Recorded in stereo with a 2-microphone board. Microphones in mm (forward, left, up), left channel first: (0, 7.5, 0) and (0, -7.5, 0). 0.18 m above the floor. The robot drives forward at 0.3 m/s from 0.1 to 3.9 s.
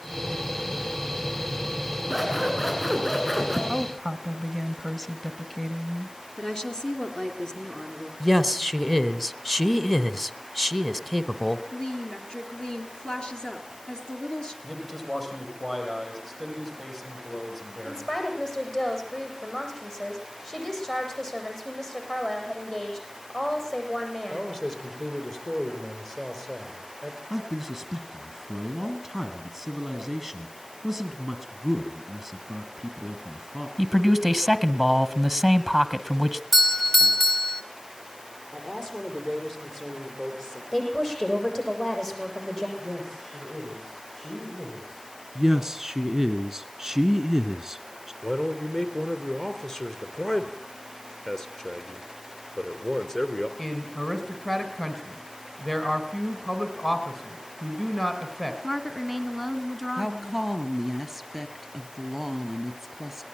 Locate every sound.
2.1 s scissors: 15° left (ahead or behind), 7.5 m
3.7 s a woman speaking: 10° left (ahead or behind), 1.2 m
6.4 s a woman speaking: 50° left (ahead or behind), 3.5 m
8.2 s a woman speaking: 15° left (ahead or behind), 1.1 m
11.7 s a woman speaking: 65° left (ahead or behind), 3.5 m
14.6 s a man speaking: 15° left (ahead or behind), 8.5 m
17.9 s a woman speaking: 40° left (ahead or behind), 8 m
24.3 s a man speaking: 25° left (ahead or behind), 5.5 m
27.3 s a man speaking: centre (ahead or behind), 2.5 m
33.8 s a man speaking: 5° left (ahead or behind), 1.1 m
36.5 s a doorbell: 15° left (ahead or behind), 1.8 m
38.5 s a woman speaking: 40° left (ahead or behind), 7 m
40.7 s a woman speaking: 25° left (ahead or behind), 7.5 m
42.8 s a woman speaking: 40° left (ahead or behind), 6.5 m
45.4 s a woman speaking: 20° right (ahead or behind), 1.1 m
48.2 s a man speaking: 45° left (ahead or behind), 2.5 m
53.6 s a man speaking: 15° left (ahead or behind), 1.9 m
58.6 s a woman speaking: centre (ahead or behind), 1.5 m
60.0 s a woman speaking: 15° right (ahead or behind), 1.7 m